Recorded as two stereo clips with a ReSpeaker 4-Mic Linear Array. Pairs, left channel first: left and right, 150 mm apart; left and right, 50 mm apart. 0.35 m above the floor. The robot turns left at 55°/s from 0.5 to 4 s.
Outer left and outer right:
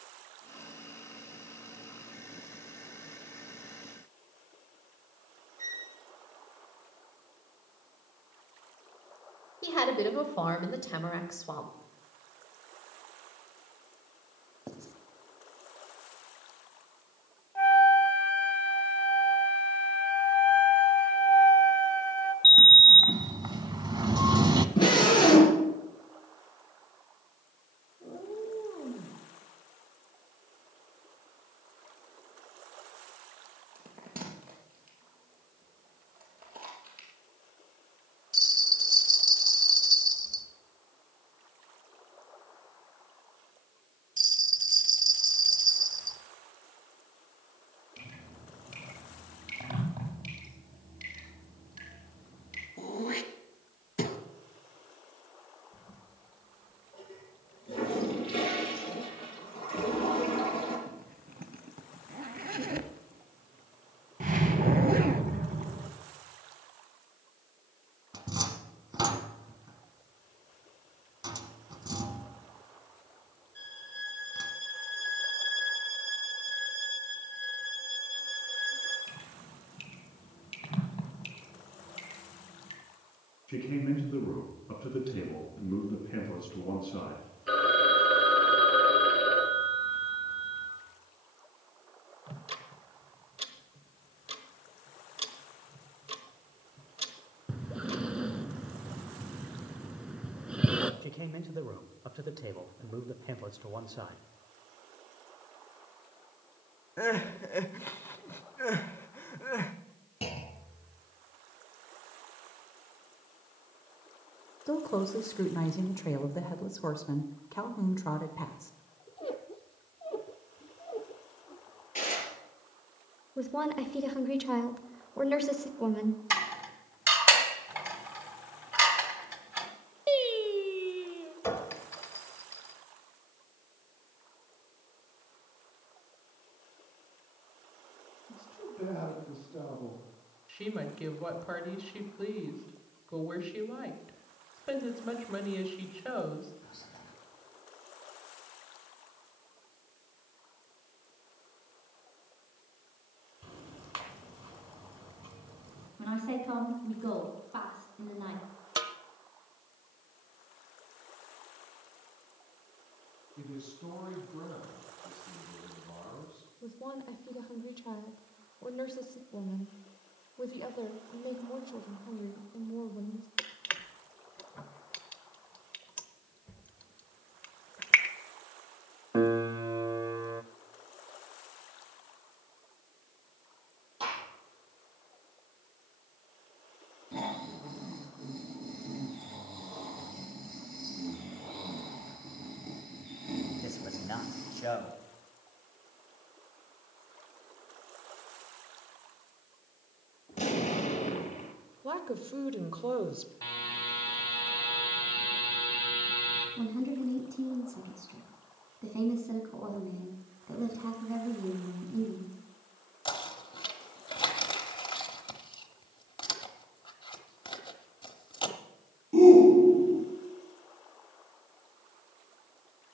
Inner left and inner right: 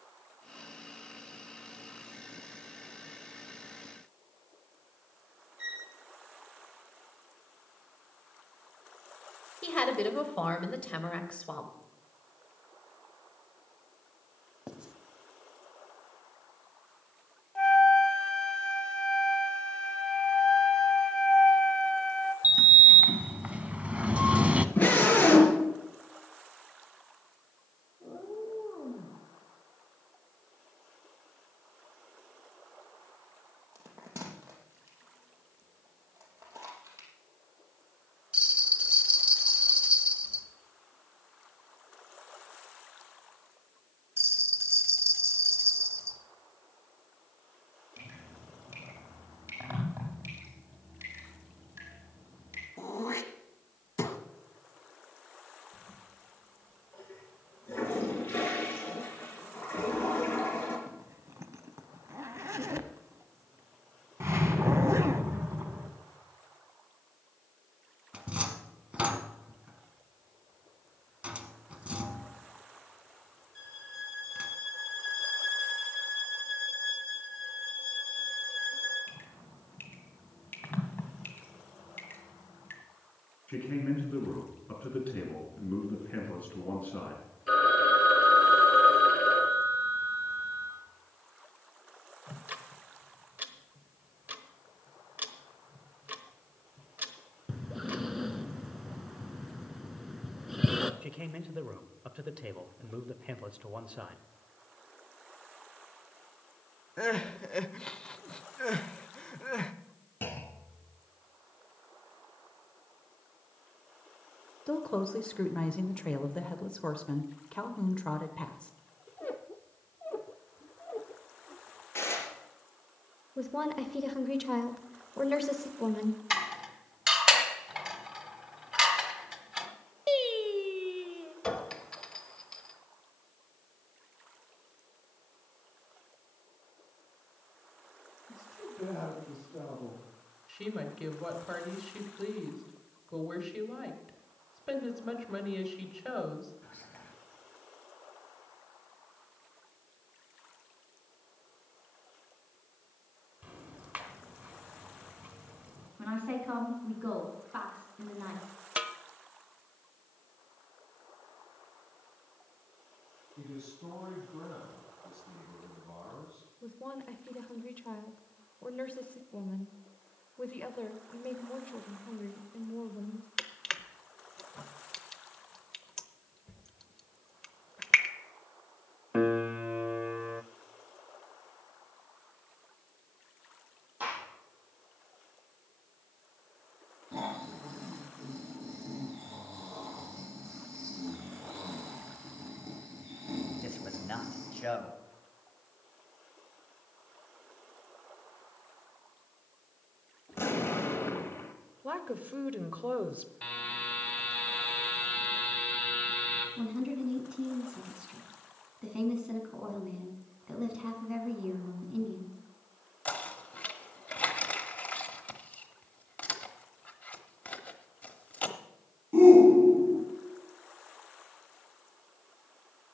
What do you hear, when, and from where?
5.6 s a violin: 50° right (ahead or behind), 2.5 m
9.6 s a woman speaking: 20° left (ahead or behind), 1.9 m
14.7 s writing: 20° right (ahead or behind), 1.0 m
17.6 s a flute: 10° left (ahead or behind), 1.1 m
22.4 s a sliding door: 30° right (ahead or behind), 0.7 m
24.8 s a scream: 30° left (ahead or behind), 4.5 m
28.0 s a cat meowing: 15° left (ahead or behind), 4 m
33.8 s a bell: 70° right (ahead or behind), 3 m
38.3 s a bell: 25° right (ahead or behind), 1.2 m
44.2 s a bell: 60° right (ahead or behind), 0.8 m
48.0 s dripping: 70° right (ahead or behind), 5.5 m
52.8 s throat clearing: 75° left (ahead or behind), 1.1 m
55.7 s a toilet flushing: 35° left (ahead or behind), 4.5 m
60.9 s a zipper: 75° right (ahead or behind), 0.7 m
64.2 s a whoosh: 65° right (ahead or behind), 1.5 m
68.1 s a cupboard door: 25° right (ahead or behind), 1.3 m
73.5 s a violin: 10° left (ahead or behind), 5 m
79.1 s dripping: 40° left (ahead or behind), 2 m
83.5 s a man speaking: 30° left (ahead or behind), 4 m
87.5 s a phone ringing: centre (ahead or behind), 5 m
92.3 s ticking: 40° right (ahead or behind), 1.1 m
97.5 s breathing: 5° right (ahead or behind), 0.6 m
101.0 s a man speaking: 25° right (ahead or behind), 1.0 m
107.0 s crying: 15° left (ahead or behind), 0.6 m
110.2 s a clunk: 45° left (ahead or behind), 1.2 m
114.7 s a woman speaking: 20° left (ahead or behind), 0.9 m
119.1 s a squeak: 40° left (ahead or behind), 1.0 m
122.0 s dishes clattering: 50° left (ahead or behind), 4 m
123.4 s a woman speaking: centre (ahead or behind), 1.3 m
126.3 s dishes clattering: 15° right (ahead or behind), 1.5 m
130.1 s singing: 10° right (ahead or behind), 0.8 m
131.4 s a clink: 15° left (ahead or behind), 1.0 m
138.3 s a woman speaking: 10° right (ahead or behind), 6 m
140.5 s a woman speaking: 5° right (ahead or behind), 1.5 m
146.6 s whispering: 30° left (ahead or behind), 2.5 m
153.4 s ticking: 35° right (ahead or behind), 2.5 m
156.0 s a woman speaking: 35° right (ahead or behind), 3.5 m
158.8 s a snare drum: 30° right (ahead or behind), 0.7 m
163.4 s a man speaking: 70° right (ahead or behind), 8.5 m
166.6 s a woman speaking: 30° left (ahead or behind), 1.0 m
173.4 s crushing: 10° left (ahead or behind), 0.8 m
179.1 s a piano: 25° right (ahead or behind), 0.5 m
184.0 s a gunshot: 40° right (ahead or behind), 5.5 m
187.1 s snoring: 75° right (ahead or behind), 3 m
193.6 s a man speaking: 20° left (ahead or behind), 1.7 m
200.3 s an explosion: 55° left (ahead or behind), 1.5 m
201.8 s a woman speaking: 35° right (ahead or behind), 1.0 m
203.4 s a buzzer: 20° left (ahead or behind), 3 m
206.6 s a woman speaking: 20° right (ahead or behind), 3 m
213.1 s knocking: 35° left (ahead or behind), 1.1 m
219.1 s a shout: 50° right (ahead or behind), 3 m